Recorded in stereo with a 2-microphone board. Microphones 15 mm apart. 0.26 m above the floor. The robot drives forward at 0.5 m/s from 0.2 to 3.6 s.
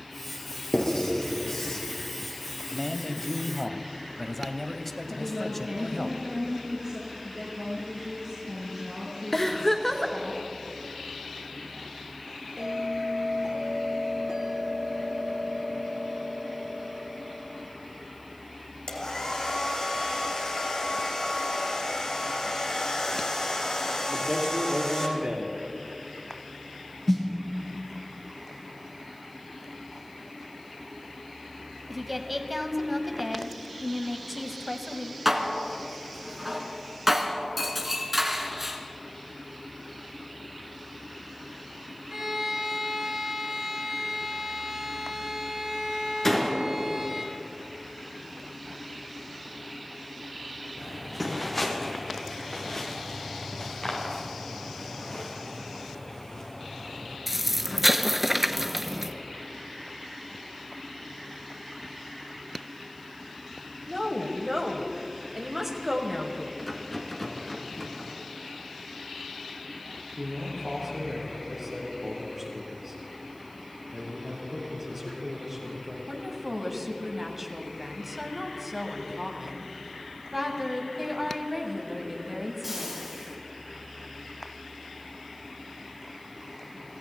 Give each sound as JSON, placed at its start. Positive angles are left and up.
{"t": 0.7, "sound": "writing", "side_deg": 55, "distance_m": 4.5}
{"t": 2.7, "sound": "a man speaking", "side_deg": 20, "distance_m": 0.9}
{"t": 5.1, "sound": "a woman speaking", "side_deg": -5, "distance_m": 3.0}
{"t": 9.3, "sound": "a giggle", "side_deg": 20, "distance_m": 1.1}
{"t": 12.6, "sound": "a bell", "side_deg": -60, "distance_m": 2.5}
{"t": 18.9, "sound": "a hair dryer", "side_deg": 45, "distance_m": 2.5}
{"t": 24.1, "sound": "a man speaking", "side_deg": -75, "distance_m": 3.5}
{"t": 27.1, "sound": "a snare drum", "side_deg": 25, "distance_m": 3.0}
{"t": 31.9, "sound": "a woman speaking", "side_deg": -10, "distance_m": 1.3}
{"t": 35.2, "sound": "dishes clattering", "side_deg": -10, "distance_m": 2.0}
{"t": 42.1, "sound": "a violin", "side_deg": -20, "distance_m": 5.0}
{"t": 46.2, "sound": "a door slam", "side_deg": 30, "distance_m": 3.0}
{"t": 50.8, "sound": "footsteps", "side_deg": 0, "distance_m": 2.5}
{"t": 57.3, "sound": "an explosion", "side_deg": -20, "distance_m": 0.8}
{"t": 63.9, "sound": "a woman speaking", "side_deg": -25, "distance_m": 1.3}
{"t": 66.6, "sound": "a rattle", "side_deg": 20, "distance_m": 1.7}
{"t": 70.2, "sound": "a man speaking", "side_deg": -15, "distance_m": 5.0}
{"t": 76.1, "sound": "a woman speaking", "side_deg": -5, "distance_m": 1.8}
{"t": 82.6, "sound": "frying", "side_deg": -5, "distance_m": 7.0}